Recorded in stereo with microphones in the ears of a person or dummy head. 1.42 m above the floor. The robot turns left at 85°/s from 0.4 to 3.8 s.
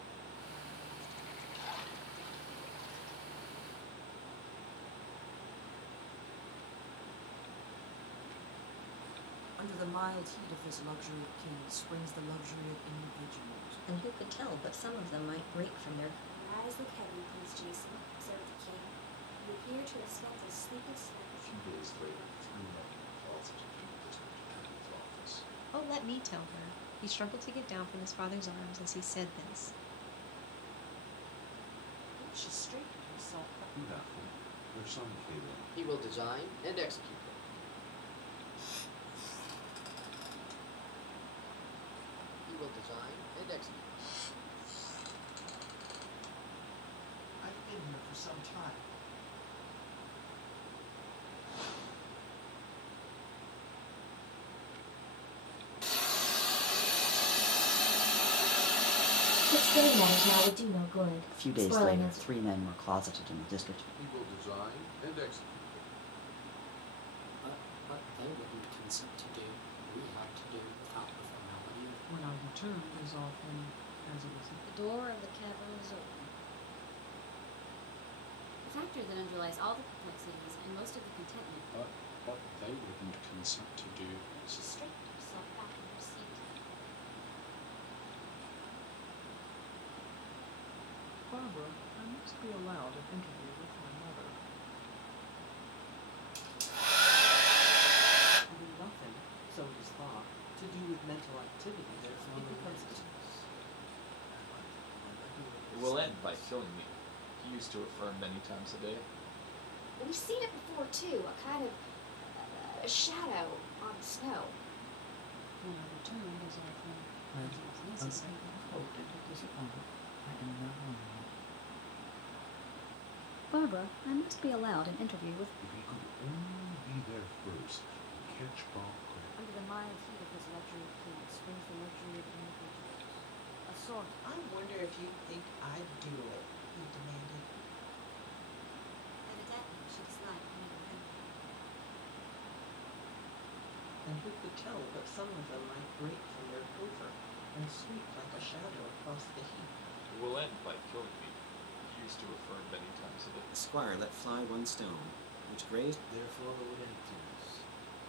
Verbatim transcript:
Under the mild heat of this luxury of kings springs the luxury of individuals. And who could tell but some of them might break from their... Your eyes look heavy, please, Jason, observed the king. You appear to have spent a sleepless night. A few days later, three men in the closet of Jupiter's attorney's office. Oh, let me tell her. He struggled to get down from his father's arms as he said this. She straightened herself up. You have them. Your son came in. He will design and execute them. He will design and execute them. I've been here for some time. Staying matters now would do no good. A few days Spoiling later, three men were closeted in the district. He will design and execute them. But what they wouldn't consent to do, we have to do without the formality of... When I return as often as it is. The door of the cavern is open. The factor that underlies all the complexities and most of the contentment. But what they wouldn't consent to do... She straightened herself back in her seat. Barbara, I must be allowed an interview with my mother. Having nothing, so it is thought, to do with mental activity, therefore it becomes business. It will end by killing me. He used to affirm many times a day. We've seen it before, too. A kind of uh, a shadow on the snow. When I return as often as it is necessary. Oh, did you disappoint? I am not home. Barbara, I must be allowed an interview with... If he could only be there first and catch Bob Craig. Under the mild heat of his luxury of food springs the luxury of individuals. A sort... I wonder if you think I'd do it, he demanded. Evidently, she disliked me with him. And who could tell but some of them might break from their cover and sweep like a shadow across the heap. It will end by killing me. Used to affirm many times a day. The squire let fly one stone, which grazed, therefore would emptiness.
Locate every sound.
1.5 s a splash: 35° left, 1.2 m; by 3.2 s 110° right, 1.2 m
9.6 s a woman speaking: 75° right (ahead or behind), 0.8 m
13.9 s a woman speaking: 75° left (ahead or behind), 1.1 m
16.3 s a woman speaking: 75° right (ahead or behind), 1.1 m
21.3 s a man speaking: 75° left (ahead or behind), 2 m
25.7 s a woman speaking: 70° left (ahead or behind), 0.8 m
32.2 s a woman speaking: 45° right (ahead or behind), 0.9 m
33.8 s a man speaking: 25° right (ahead or behind), 1.1 m
35.8 s a man speaking: 45° left (ahead or behind), 1.7 m
38.6 s a squeak: 65° left (ahead or behind), 2 m
42.5 s a man speaking: 15° right (ahead or behind), 0.9 m
44.0 s a squeak: 80° left, 1.6 m
47.4 s a man speaking: 70° left (ahead or behind), 2.5 m
51.3 s a whoosh: 15° left (ahead or behind), 1.4 m
55.8 s a hiss: 10° left (ahead or behind), 0.8 m
59.5 s a woman speaking: 45° left (ahead or behind), 1.2 m
61.3 s a man speaking: 5° right (ahead or behind), 0.6 m
64.0 s a man speaking: 55° left (ahead or behind), 1.5 m
67.4 s a man speaking: 75° right (ahead or behind), 1.1 m
72.1 s a woman speaking: 45° left (ahead or behind), 1.0 m
74.7 s a woman speaking: 30° left (ahead or behind), 0.8 m
78.7 s a woman speaking: 65° right (ahead or behind), 1.0 m
81.7 s a man speaking: 50° left (ahead or behind), 1.5 m
84.3 s a woman speaking: 45° left (ahead or behind), 1.8 m
91.3 s a woman speaking: 15° right (ahead or behind), 0.8 m
96.3 s a hair dryer: 45° right (ahead or behind), 1.1 m
98.5 s a man speaking: 20° left (ahead or behind), 1.1 m
102.0 s a man speaking: 70° left (ahead or behind), 1.3 m
105.7 s a man speaking: 30° right (ahead or behind), 0.8 m
110.0 s a woman speaking: 40° left (ahead or behind), 1.7 m
115.6 s a woman speaking: 30° right (ahead or behind), 1.0 m
117.3 s a man speaking: 40° left (ahead or behind), 2.0 m
123.5 s a woman speaking: 45° left (ahead or behind), 0.6 m
125.6 s a man speaking: 35° left (ahead or behind), 0.7 m
129.4 s a woman speaking: 5° left (ahead or behind), 0.6 m
134.2 s a woman speaking: 45° left (ahead or behind), 1.9 m
139.3 s a woman speaking: 80° right, 1.3 m
144.1 s a woman speaking: centre (ahead or behind), 1.5 m
150.1 s a man speaking: 25° left (ahead or behind), 1.2 m
153.5 s a man speaking: 85° right, 0.8 m
156.1 s a man speaking: 45° right (ahead or behind), 1.0 m